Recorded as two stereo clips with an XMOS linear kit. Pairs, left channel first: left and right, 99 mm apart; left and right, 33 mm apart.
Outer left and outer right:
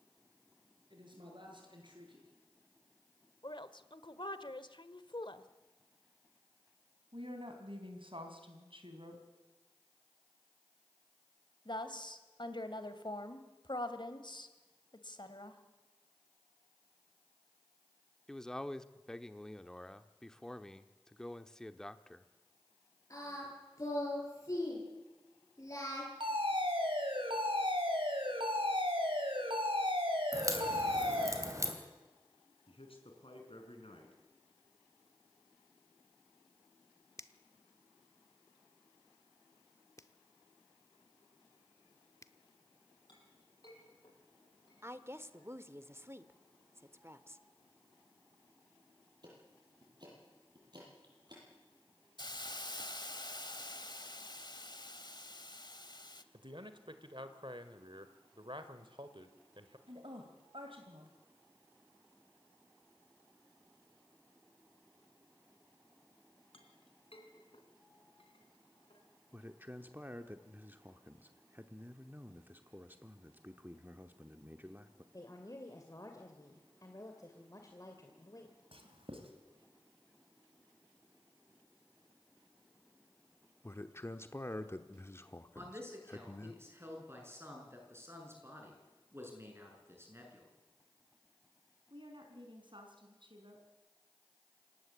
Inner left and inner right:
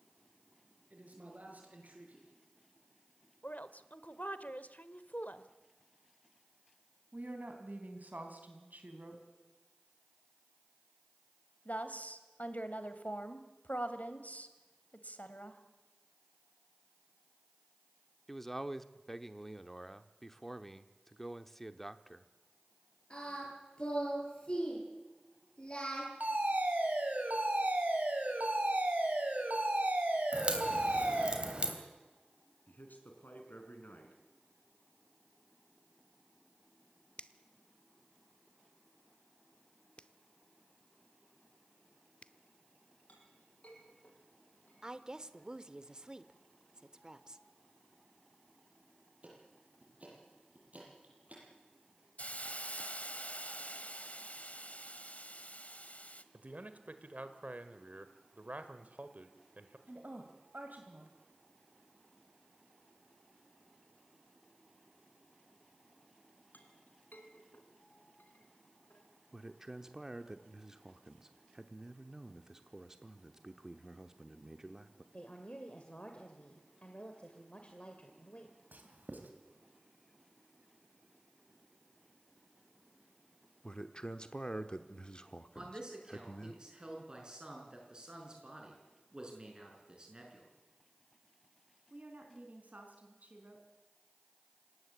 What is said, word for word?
It is my last entreaty. Or else Uncle Roger is trying to fool us. We are not leaving Sawston, she wrote. Thus, under another form, Providence, et cetera. She was always begging Leonora, before me, to go and see a doctor. Aposi, la... He hits the pipe every night. I guess the woozy is asleep, said Scraps. At the unexpected outcry in the rear, the Rattlings halted and... And oh, Archibald. But it transpired that Missus Hawkins had never known of this correspondence between her husband and Major Lackwood. They are nearly as large as we, and relatively much lighter in weight. But it transpired that Missus Hawkins... On this account, it is held by some that the sun's body was made out of this nebula. We are not leaving Sawston, she wrote.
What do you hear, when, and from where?
0.9 s a man speaking: 55° right (ahead or behind), 6.5 m
3.4 s a woman speaking: 55° left (ahead or behind), 1.3 m
7.1 s a woman speaking: 65° right (ahead or behind), 4 m
11.7 s a woman speaking: 55° left (ahead or behind), 2 m
18.3 s a man speaking: 5° left (ahead or behind), 0.9 m
23.1 s singing: 35° left (ahead or behind), 9.5 m
26.2 s a fire alarm: 60° right (ahead or behind), 5 m
30.3 s a crack: 35° right (ahead or behind), 3 m
32.7 s a man speaking: 75° left (ahead or behind), 4.5 m
37.2 s a finger snap: 35° left (ahead or behind), 0.8 m
43.1 s a clink: 50° left (ahead or behind), 9 m
44.8 s a woman speaking: 25° right (ahead or behind), 1.1 m
49.2 s ticking: 45° right (ahead or behind), 9.5 m
52.2 s a hiss: 50° left (ahead or behind), 1.1 m
56.3 s a man speaking: 60° right (ahead or behind), 1.5 m
59.9 s a woman speaking: 70° right (ahead or behind), 2.5 m
66.5 s a clink: 70° left (ahead or behind), 3 m
69.3 s a man speaking: 20° right (ahead or behind), 0.9 m
75.1 s a woman speaking: 40° left (ahead or behind), 2 m
78.7 s writing: 70° right (ahead or behind), 3 m
83.6 s a man speaking: 25° left (ahead or behind), 1.0 m
85.5 s a man speaking: 25° right (ahead or behind), 6 m
91.9 s a woman speaking: 55° right (ahead or behind), 4.5 m